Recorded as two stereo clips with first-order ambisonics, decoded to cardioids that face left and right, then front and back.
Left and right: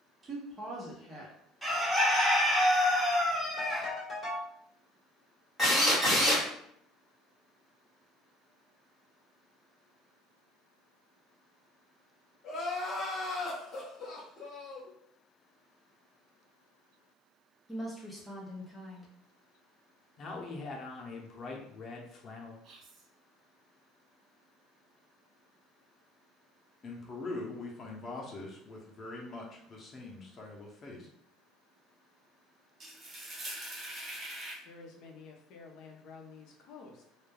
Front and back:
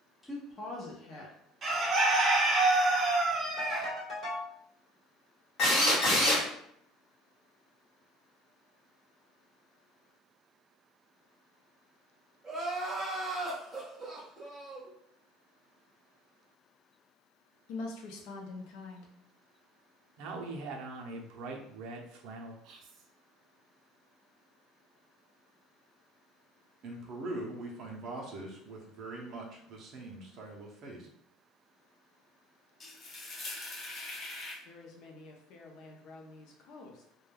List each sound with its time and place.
0.2 s a woman speaking: 75° right, 0.5 m; by 1.3 s 25° right, 0.9 m
1.6 s a bird: 165° right, 0.5 m
3.6 s a ringtone: 25° left, 1.4 m
5.6 s a drill: 5° right, 1.6 m
12.4 s crying: 115° left, 0.9 m
17.7 s a woman speaking: straight ahead, 0.7 m
20.2 s a man speaking: 150° left, 0.5 m
22.6 s whispering: 140° right, 0.6 m
26.8 s a man speaking: 145° left, 0.5 m
32.8 s frying: 45° right, 0.5 m
34.6 s a woman speaking: 50° left, 0.5 m